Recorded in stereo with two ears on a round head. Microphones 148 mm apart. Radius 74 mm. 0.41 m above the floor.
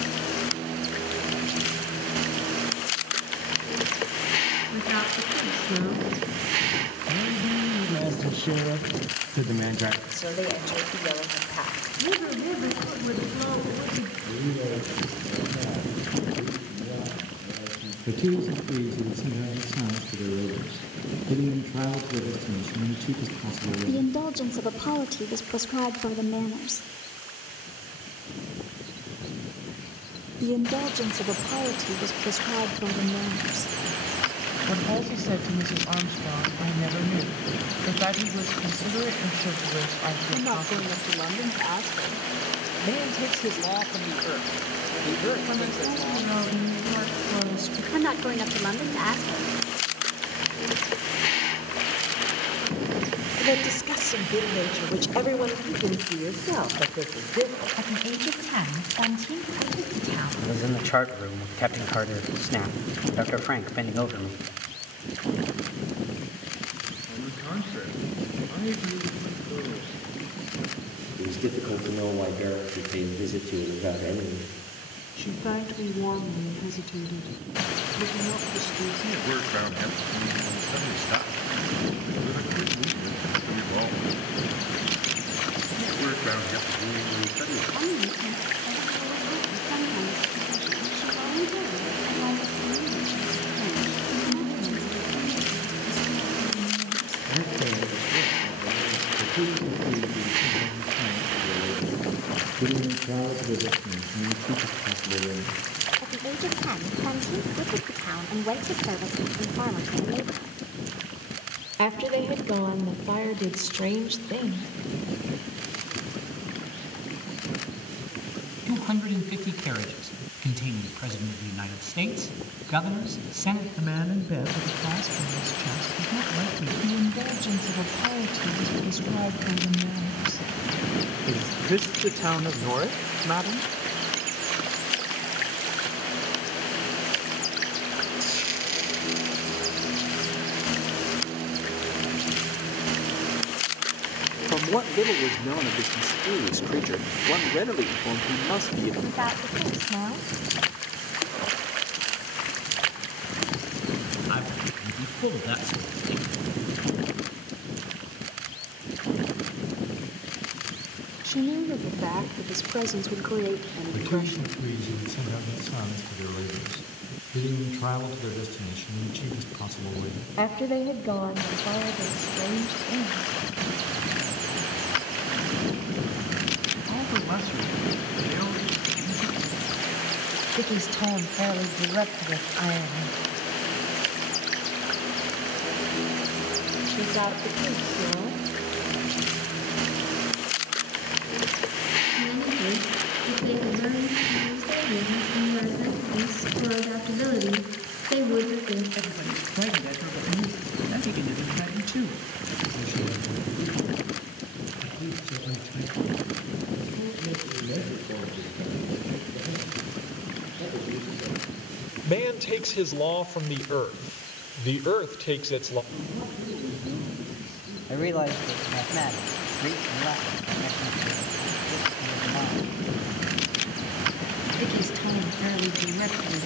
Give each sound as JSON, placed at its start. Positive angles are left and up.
{"t": 4.7, "sound": "a woman speaking", "side_deg": -80, "distance_m": 5.5}
{"t": 7.1, "sound": "a man speaking", "side_deg": -30, "distance_m": 2.5}
{"t": 10.0, "sound": "a woman speaking", "side_deg": 25, "distance_m": 1.6}
{"t": 12.0, "sound": "a woman speaking", "side_deg": -75, "distance_m": 4.5}
{"t": 14.2, "sound": "a man speaking", "side_deg": -40, "distance_m": 6.0}
{"t": 18.1, "sound": "a man speaking", "side_deg": -25, "distance_m": 4.5}
{"t": 23.9, "sound": "a woman speaking", "side_deg": 25, "distance_m": 1.1}
{"t": 30.4, "sound": "a woman speaking", "side_deg": -20, "distance_m": 0.7}
{"t": 34.7, "sound": "a woman speaking", "side_deg": -20, "distance_m": 2.0}
{"t": 40.3, "sound": "a woman speaking", "side_deg": -30, "distance_m": 1.2}
{"t": 42.8, "sound": "a man speaking", "side_deg": 25, "distance_m": 0.9}
{"t": 45.5, "sound": "a woman speaking", "side_deg": -35, "distance_m": 4.0}
{"t": 47.9, "sound": "a woman speaking", "side_deg": -5, "distance_m": 1.4}
{"t": 53.4, "sound": "a woman speaking", "side_deg": 25, "distance_m": 1.3}
{"t": 55.7, "sound": "a woman speaking", "side_deg": -20, "distance_m": 1.5}
{"t": 57.8, "sound": "a woman speaking", "side_deg": -40, "distance_m": 3.0}
{"t": 60.4, "sound": "a man speaking", "side_deg": 15, "distance_m": 2.0}
{"t": 67.1, "sound": "a man speaking", "side_deg": 0, "distance_m": 5.0}
{"t": 71.2, "sound": "a man speaking", "side_deg": -60, "distance_m": 7.0}
{"t": 75.2, "sound": "a woman speaking", "side_deg": 35, "distance_m": 1.6}
{"t": 79.0, "sound": "a man speaking", "side_deg": -65, "distance_m": 2.0}
{"t": 85.8, "sound": "a man speaking", "side_deg": 10, "distance_m": 4.5}
{"t": 87.7, "sound": "a woman speaking", "side_deg": -20, "distance_m": 3.0}
{"t": 94.1, "sound": "a woman speaking", "side_deg": 40, "distance_m": 5.0}
{"t": 97.3, "sound": "a man speaking", "side_deg": -50, "distance_m": 5.0}
{"t": 99.2, "sound": "a man speaking", "side_deg": -30, "distance_m": 6.5}
{"t": 106.0, "sound": "a woman speaking", "side_deg": -20, "distance_m": 1.0}
{"t": 111.8, "sound": "a woman speaking", "side_deg": -35, "distance_m": 1.5}
{"t": 118.7, "sound": "a man speaking", "side_deg": -25, "distance_m": 3.0}
{"t": 123.8, "sound": "a woman speaking", "side_deg": -20, "distance_m": 3.0}
{"t": 126.8, "sound": "a woman speaking", "side_deg": -30, "distance_m": 3.0}
{"t": 131.3, "sound": "a man speaking", "side_deg": -15, "distance_m": 0.8}
{"t": 138.2, "sound": "frying", "side_deg": -60, "distance_m": 7.0}
{"t": 144.5, "sound": "a man speaking", "side_deg": 15, "distance_m": 1.0}
{"t": 149.0, "sound": "a woman speaking", "side_deg": -15, "distance_m": 2.5}
{"t": 154.3, "sound": "a man speaking", "side_deg": 50, "distance_m": 2.0}
{"t": 161.2, "sound": "a woman speaking", "side_deg": -20, "distance_m": 1.1}
{"t": 163.9, "sound": "a man speaking", "side_deg": 35, "distance_m": 2.5}
{"t": 170.4, "sound": "a woman speaking", "side_deg": 25, "distance_m": 1.8}
{"t": 176.9, "sound": "a man speaking", "side_deg": -60, "distance_m": 3.5}
{"t": 180.6, "sound": "a woman speaking", "side_deg": -20, "distance_m": 1.8}
{"t": 187.0, "sound": "a woman speaking", "side_deg": -35, "distance_m": 1.7}
{"t": 192.2, "sound": "a woman speaking", "side_deg": -80, "distance_m": 6.0}
{"t": 198.9, "sound": "a man speaking", "side_deg": -60, "distance_m": 2.5}
{"t": 202.7, "sound": "a man speaking", "side_deg": 35, "distance_m": 7.5}
{"t": 206.8, "sound": "a man speaking", "side_deg": -85, "distance_m": 8.5}
{"t": 212.0, "sound": "a man speaking", "side_deg": 35, "distance_m": 1.0}
{"t": 215.9, "sound": "a man speaking", "side_deg": -60, "distance_m": 6.5}
{"t": 217.9, "sound": "a man speaking", "side_deg": 35, "distance_m": 1.8}
{"t": 224.6, "sound": "a woman speaking", "side_deg": -50, "distance_m": 3.0}